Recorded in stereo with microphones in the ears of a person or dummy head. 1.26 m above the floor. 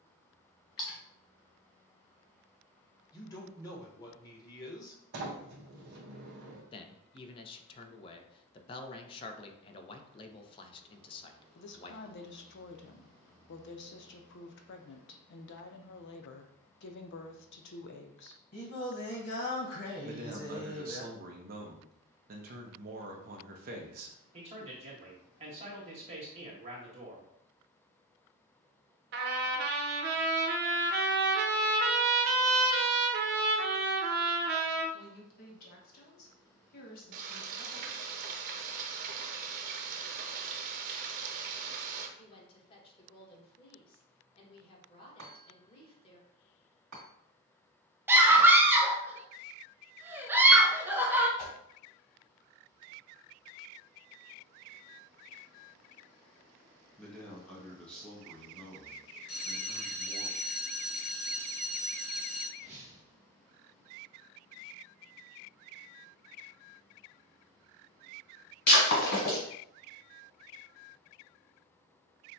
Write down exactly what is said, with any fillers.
You don't know at what need he is. Then, even as she turned away, the bell rang sharply, and a white label flashed into sight. This white time they destroyed him, but their sister proved pregnant and died in her labor, giving birth to two eggs. People think I'm crazy. Madame uttered a slumbering moan, then turned more upon her face. He turned it gently, and sidled his face in round the door. Will you play Jackstones? Here are some free samples. He went to fetch the golden fleece, and we have brought it, and grief there. Madame uttered a slumbering moan, and turned more.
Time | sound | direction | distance
0.8 | a splash | 20° left (ahead or behind) | 0.8 m
3.1 | a man speaking | 20° left (ahead or behind) | 1.2 m
5.1 | a sliding door | 55° right (ahead or behind) | 1.0 m
6.7 | a man speaking | 30° left (ahead or behind) | 0.6 m
11.6 | a woman speaking | 60° left (ahead or behind) | 0.6 m
18.5 | singing | 60° left (ahead or behind) | 1.0 m
20.0 | a man speaking | 45° right (ahead or behind) | 0.8 m
24.3 | a man speaking | 30° right (ahead or behind) | 1.4 m
29.1 | a trumpet | 55° right (ahead or behind) | 0.8 m
34.9 | a woman speaking | 50° left (ahead or behind) | 0.9 m
37.1 | frying | 45° right (ahead or behind) | 0.7 m
42.2 | a woman speaking | 30° left (ahead or behind) | 1.4 m
45.2 | a chime | 45° right (ahead or behind) | 1.8 m
48.1 | a scream | 10° right (ahead or behind) | 0.9 m
51.4 | a whoosh | 20° left (ahead or behind) | 1.9 m
57.0 | a man speaking | 10° left (ahead or behind) | 1.2 m
59.3 | a bell | 40° left (ahead or behind) | 1.8 m
62.6 | a whoosh | 35° right (ahead or behind) | 0.8 m
68.7 | breaking glass | 50° left (ahead or behind) | 1.6 m